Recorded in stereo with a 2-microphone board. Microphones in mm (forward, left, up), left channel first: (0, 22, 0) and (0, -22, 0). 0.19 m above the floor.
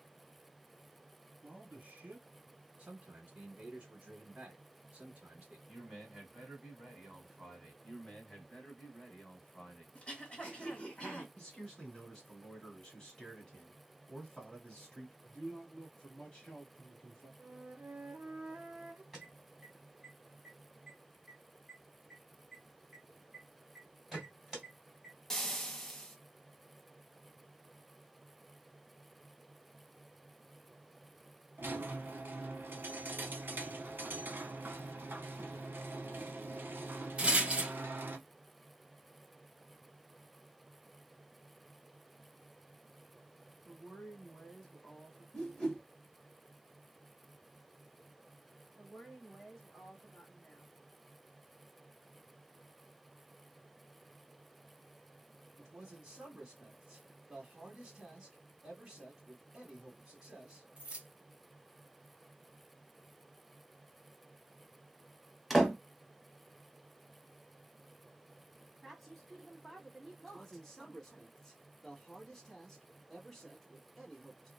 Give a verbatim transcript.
All the shit? Sometimes the invaders were driven back. Sometimes they... Your men had better be ready on Friday. Your men had better be ready on Friday. He scarcely noticed the loiterers who stared at him, or thought of his street. Do not look for much help when you can find. Was in some respects the hardest task ever set with any hope of success. Perhaps you speed him far with a new thought. It was in some respects the hardest task ever set with any hope of success.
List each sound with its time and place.
1.4 s a man speaking: 40° right (ahead or behind), 1.3 m
2.8 s a man speaking: 20° right (ahead or behind), 1.2 m
5.7 s a man speaking: centre (ahead or behind), 1.8 m
7.8 s a man speaking: 20° left (ahead or behind), 1.0 m
9.9 s throat clearing: 25° left (ahead or behind), 1.8 m
11.3 s a man speaking: 15° left (ahead or behind), 1.8 m
15.2 s a man speaking: 20° left (ahead or behind), 1.1 m
17.4 s a flute: 45° right (ahead or behind), 1.0 m
19.1 s an alarm: 5° right (ahead or behind), 2.5 m
25.3 s frying: 10° left (ahead or behind), 0.6 m
31.6 s a squeak: 50° right (ahead or behind), 0.5 m
37.2 s a rattle: 25° right (ahead or behind), 0.8 m
43.6 s a woman speaking: 15° left (ahead or behind), 1.3 m
45.3 s a whoosh: 10° left (ahead or behind), 1.3 m
48.8 s a woman speaking: 10° left (ahead or behind), 1.4 m
55.6 s a man speaking: 10° right (ahead or behind), 1.2 m
60.8 s keys jangling: 30° right (ahead or behind), 0.8 m
65.5 s a door slam: centre (ahead or behind), 0.8 m
68.8 s a woman speaking: centre (ahead or behind), 1.2 m
70.2 s a man speaking: 10° left (ahead or behind), 1.1 m